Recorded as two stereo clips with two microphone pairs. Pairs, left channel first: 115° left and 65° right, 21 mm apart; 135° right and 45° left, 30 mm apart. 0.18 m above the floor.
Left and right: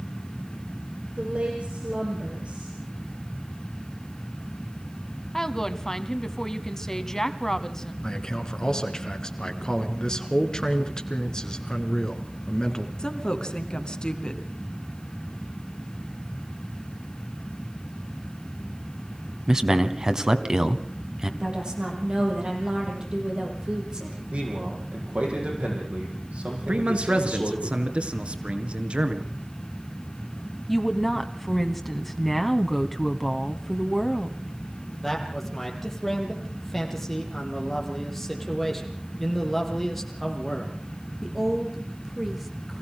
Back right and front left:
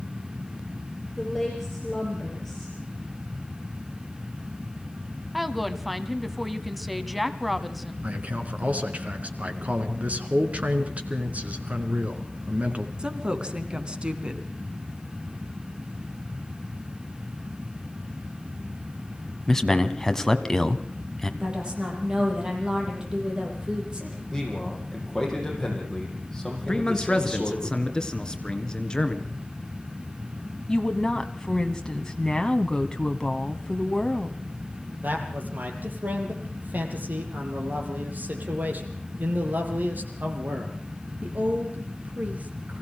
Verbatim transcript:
The lake slumbers. I'll go and find him before you can say Jack Robinson. I account for all such facts by calling this whole train of experiences unreal, a mental. Some folks think I'm stupid. Miss Bennet had slept ill, and thou dost not know that I'm learning to do without food, sir. Meanwhile, and quite independently, something three months residence at some medicinal springs in Germany. You would not, for instance, now go to a ball for the world. That was my thrilled fantasy on the loveliest situation, in the loveliest of worlds. The old priest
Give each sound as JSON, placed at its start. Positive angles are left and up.
{"t": 1.2, "sound": "a woman speaking", "azimuth_deg": -55, "distance_m": 4.5}
{"t": 5.3, "sound": "a woman speaking", "azimuth_deg": 130, "distance_m": 1.1}
{"t": 8.0, "sound": "a man speaking", "azimuth_deg": 65, "distance_m": 2.5}
{"t": 13.0, "sound": "a woman speaking", "azimuth_deg": 90, "distance_m": 2.0}
{"t": 19.5, "sound": "a man speaking", "azimuth_deg": -75, "distance_m": 1.2}
{"t": 21.4, "sound": "a woman speaking", "azimuth_deg": -20, "distance_m": 7.5}
{"t": 24.3, "sound": "a man speaking", "azimuth_deg": -55, "distance_m": 7.5}
{"t": 26.7, "sound": "a man speaking", "azimuth_deg": -75, "distance_m": 2.0}
{"t": 30.7, "sound": "a woman speaking", "azimuth_deg": -175, "distance_m": 1.0}
{"t": 35.0, "sound": "a man speaking", "azimuth_deg": 35, "distance_m": 4.5}
{"t": 41.2, "sound": "a woman speaking", "azimuth_deg": 15, "distance_m": 3.0}